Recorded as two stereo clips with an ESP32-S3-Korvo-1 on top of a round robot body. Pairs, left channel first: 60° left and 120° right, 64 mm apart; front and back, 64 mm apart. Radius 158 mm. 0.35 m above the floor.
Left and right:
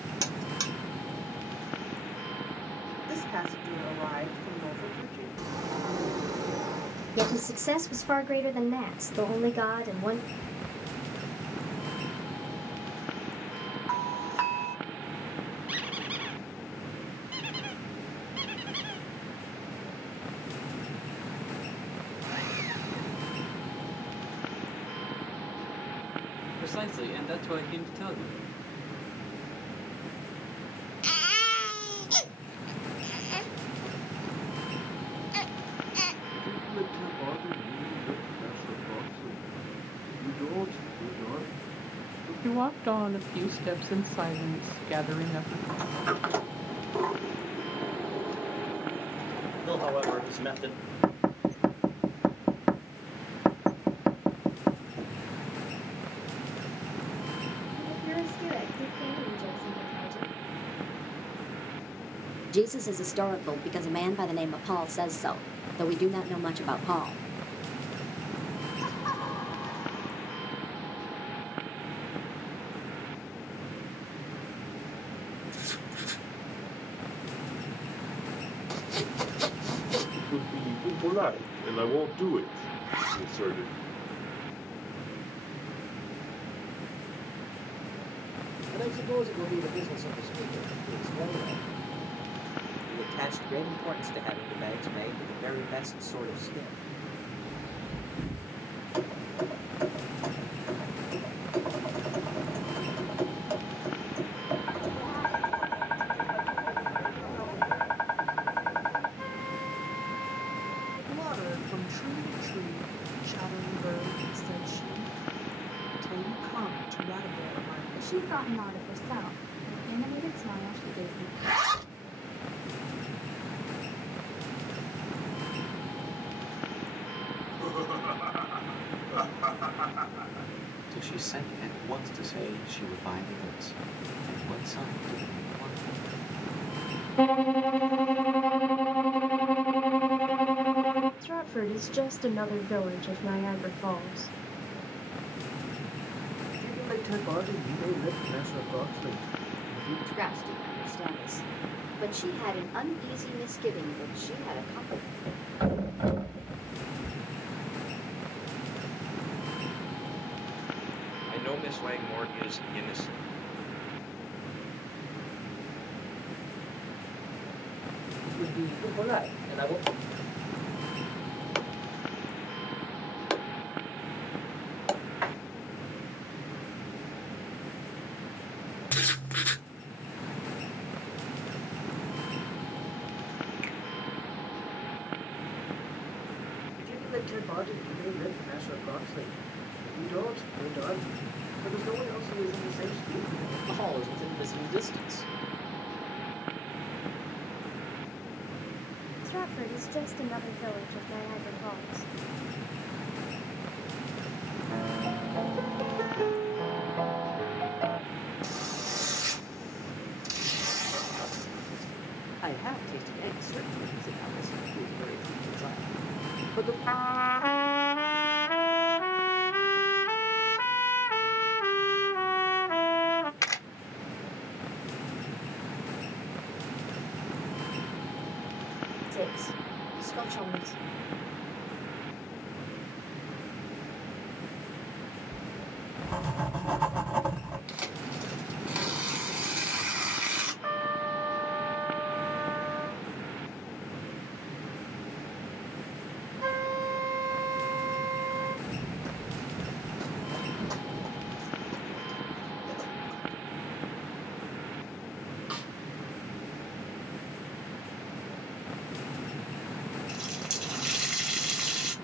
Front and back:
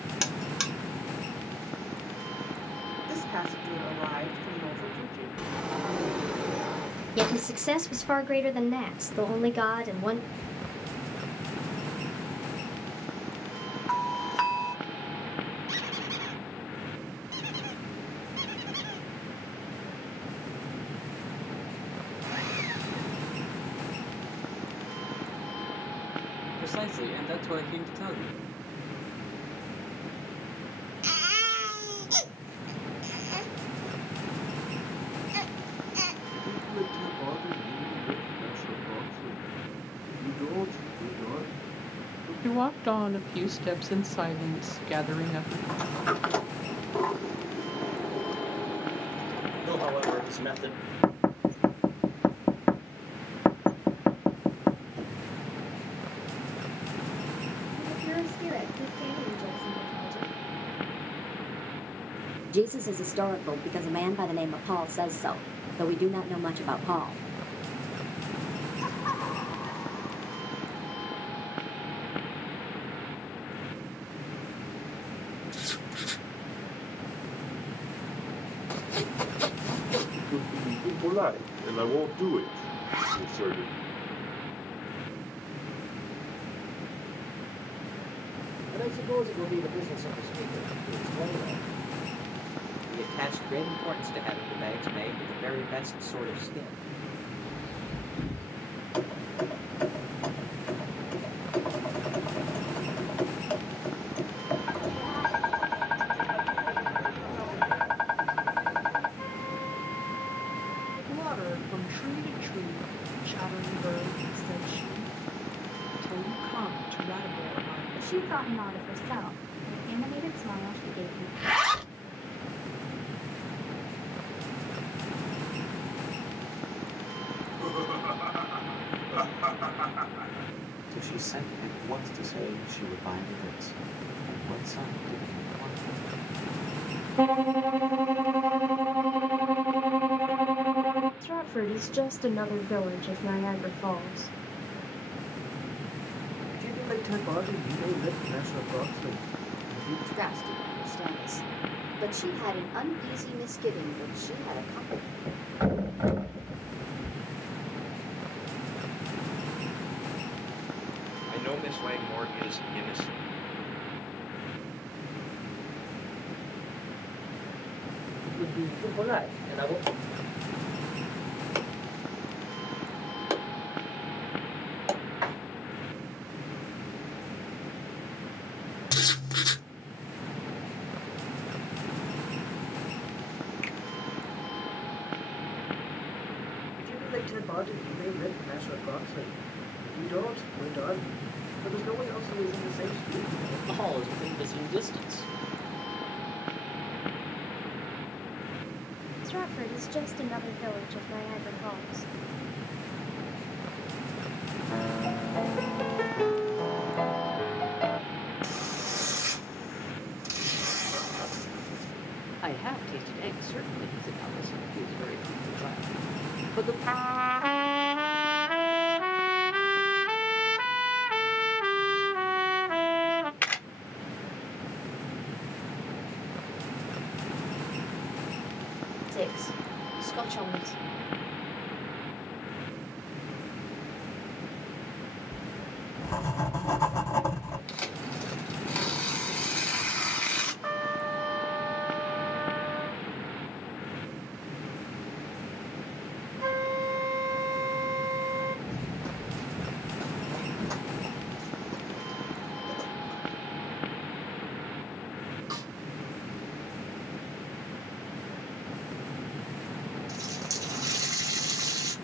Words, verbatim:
This passenger arrived from Norfolk, Virginia. Yet his success was far greater than Nat's, though only God and one... Precisely, and that's what I came to tell you. If it would uh, bother you, let Master Boxley know. You don't, good darling? She walked on a few steps in silence, gathering up her thoughts. Hill, however, his method... With a pure spirit, Dick Fanning rejoiced in the intelligence. Jesus is historical because a man by the name of Paul says so, though we do not know much about Paul. It would be impolite, and I won't do it, he asserted. And I suppose it will be the business of the speaker to explain all that. We attached great importance to having the bags made with the very best sort of skin. Flutter from tree to tree, chattering bird, said she, till you come to Ratibor, my... She thought not of herself. An animated smile she gave him. So she sent at once to say she would buy the goods. And what sum did the maiden want for them? Stratford is just another village of Niagara Falls. If you can let her bother you, may let Master Boxley. And if you... Scratch didn't understand this, but she had an uneasy misgiving that she had a couple... I know Miss Langmore is innocent. It would be impolite, and I won't... If you can let her bother you, may let Master Boxley. And if you don't, good darling. For there's no one else who is in the same street within a... The hall is within visiting distance. Stratford is just another village of Niagara Falls. I have tasted eggs, certainly, said Alice, who was a very truthful child. But the... Six. Scotch omelette.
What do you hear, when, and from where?
0.2 s a buzzer: 100° right, 1.2 m
3.1 s a woman speaking: 155° right, 2 m
5.4 s a sliding door: 105° right, 0.8 m
7.2 s a woman speaking: 110° right, 1.4 m
10.3 s footsteps: 40° left, 0.8 m; by 13.8 s 165° left, 2 m
13.9 s a doorbell: 95° right, 2 m
15.7 s a squeak: 175° left, 1.0 m
22.2 s sawing: 150° right, 1.0 m
26.6 s a man speaking: 165° left, 2 m
31.0 s a baby crying: 130° left, 0.7 m
36.3 s a man speaking: 170° right, 1.0 m
42.4 s a woman speaking: 95° right, 0.9 m
45.7 s a sliding door: 65° right, 1.0 m
49.7 s a man speaking: 175° left, 2 m
51.0 s knocking: 35° right, 0.6 m
55.0 s a squeak: 150° right, 2 m
57.8 s a woman speaking: 150° right, 1.6 m
62.5 s a woman speaking: 145° left, 1.1 m
68.8 s laughter: 45° left, 1.2 m
75.5 s writing: 95° right, 1.7 m
78.7 s sawing: 25° right, 1.5 m
80.2 s a man speaking: 165° left, 1.3 m
82.8 s a zipper: 160° right, 2 m
88.7 s a man speaking: 135° right, 2 m
92.9 s a man speaking: 130° right, 1.1 m
97.4 s a bird: 60° right, 0.8 m
98.9 s keys jangling: 70° right, 1.6 m
104.7 s tapping: 90° left, 1.1 m
109.2 s a flute: 25° right, 1.0 m
111.1 s a woman speaking: 120° right, 1.5 m
118.0 s a woman speaking: 135° right, 1.8 m
121.3 s a zipper: 105° right, 1.3 m
127.3 s laughter: 140° right, 2.0 m
130.9 s a man speaking: 165° left, 2 m
137.2 s a violin: 130° left, 0.6 m
141.2 s a woman speaking: straight ahead, 1.2 m
146.5 s a man speaking: 155° right, 1.8 m
150.1 s a woman speaking: 175° right, 2.5 m
154.9 s a thud: 140° right, 2.5 m
161.3 s a man speaking: 130° left, 1.3 m
168.3 s a man speaking: 135° right, 2.0 m
169.9 s chopping: 140° left, 1.1 m
175.2 s a door slam: 165° right, 2 m
178.9 s writing: 5° right, 0.5 m
183.6 s a finger snap: 60° right, 1.1 m
186.8 s a man speaking: 55° right, 2 m
193.7 s a man speaking: 110° right, 1.8 m
199.2 s a woman speaking: 75° left, 0.9 m
204.7 s a piano: 80° right, 0.6 m
208.4 s a zipper: 145° right, 2.5 m
212.4 s a man speaking: 55° left, 1.1 m
216.9 s a trumpet: 110° left, 0.6 m
223.4 s a camera shutter: 55° left, 0.9 m
229.1 s a woman speaking: 80° right, 1.8 m
235.3 s writing: 45° right, 0.7 m
237.7 s tearing paper: 60° right, 2 m
240.6 s a trumpet: 120° right, 1.4 m
246.4 s a flute: 150° right, 0.5 m
248.7 s running footsteps: 55° right, 0.8 m; by 253.4 s 165° right, 2 m
255.5 s a snare drum: 165° left, 1.3 m
260.1 s a running tap: 160° left, 1.5 m